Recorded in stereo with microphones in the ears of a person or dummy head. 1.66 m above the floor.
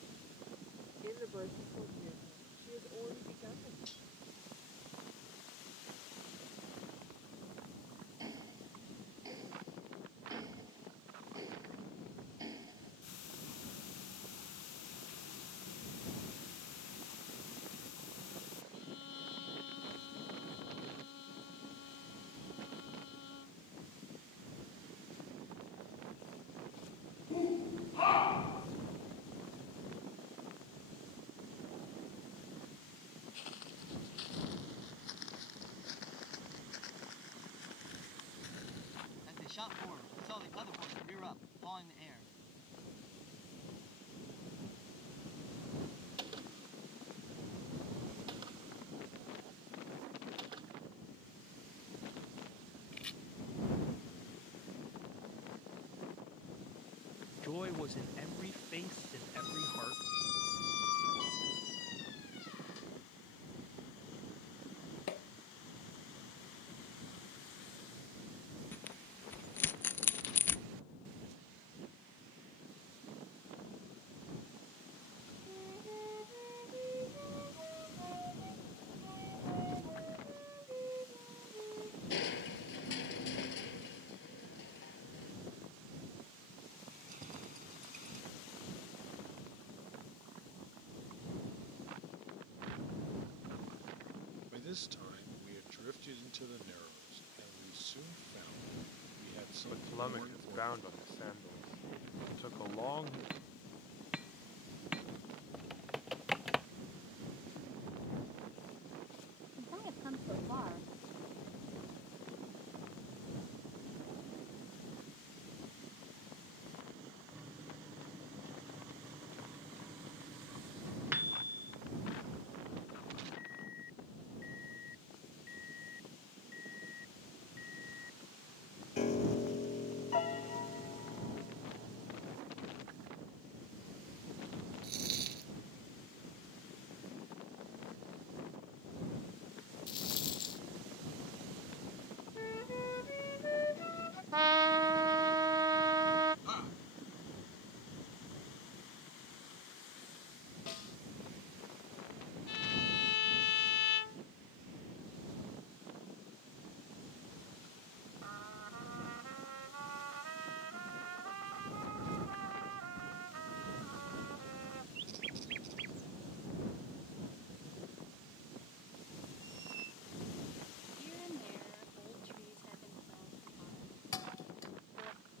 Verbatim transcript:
Elizabeth is so beautiful. She has already begun it. Shot forward, we saw the other horse rear up, pawing the air. Joy was in every face and every heart. This time we had drifted into the Narrows, and we soon found we had some. But Telemachus bound on his sandals. It took a long. Since I have come so far.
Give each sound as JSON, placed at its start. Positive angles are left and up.
{"t": 1.0, "sound": "a woman speaking", "side_deg": -15}
{"t": 3.9, "sound": "cutlery clinking", "side_deg": 10}
{"t": 8.2, "sound": "ticking", "side_deg": -15}
{"t": 13.0, "sound": "ticking", "side_deg": 90}
{"t": 18.7, "sound": "a violin", "side_deg": 60}
{"t": 27.3, "sound": "a shout", "side_deg": 25}
{"t": 33.3, "sound": "footsteps", "side_deg": 30}
{"t": 39.3, "sound": "a man speaking", "side_deg": 5}
{"t": 46.2, "sound": "a gunshot", "side_deg": -20}
{"t": 52.9, "sound": "chopping", "side_deg": 10}
{"t": 57.4, "sound": "a man speaking", "side_deg": 10}
{"t": 59.4, "sound": "a squeak", "side_deg": 65}
{"t": 65.1, "sound": "a pop", "side_deg": 35}
{"t": 68.7, "sound": "tearing paper", "side_deg": 10}
{"t": 75.5, "sound": "a flute", "side_deg": -10}
{"t": 82.1, "sound": "crushing", "side_deg": 60}
{"t": 86.9, "sound": "keys jangling", "side_deg": -35}
{"t": 94.5, "sound": "a man speaking", "side_deg": -50}
{"t": 99.7, "sound": "a man speaking", "side_deg": 20}
{"t": 103.3, "sound": "hammering", "side_deg": -5}
{"t": 105.5, "sound": "typing on a keyboard", "side_deg": 0}
{"t": 109.6, "sound": "a woman speaking", "side_deg": -15}
{"t": 117.3, "sound": "a microwave", "side_deg": -10}
{"t": 123.4, "sound": "an alarm", "side_deg": 55}
{"t": 129.0, "sound": "a piano", "side_deg": 35}
{"t": 134.8, "sound": "a dropped coin", "side_deg": -45}
{"t": 139.9, "sound": "a rattle", "side_deg": 25}
{"t": 142.3, "sound": "a flute", "side_deg": 20}
{"t": 144.3, "sound": "a trumpet", "side_deg": -15}
{"t": 146.4, "sound": "a shout", "side_deg": 90}
{"t": 150.7, "sound": "a snare drum", "side_deg": 45}
{"t": 152.5, "sound": "a violin", "side_deg": 60}
{"t": 158.2, "sound": "a trumpet", "side_deg": -80}
{"t": 164.9, "sound": "a bird", "side_deg": -45}
{"t": 169.4, "sound": "a squeak", "side_deg": -55}
{"t": 171.0, "sound": "a woman speaking", "side_deg": 10}
{"t": 174.1, "sound": "a thud", "side_deg": 20}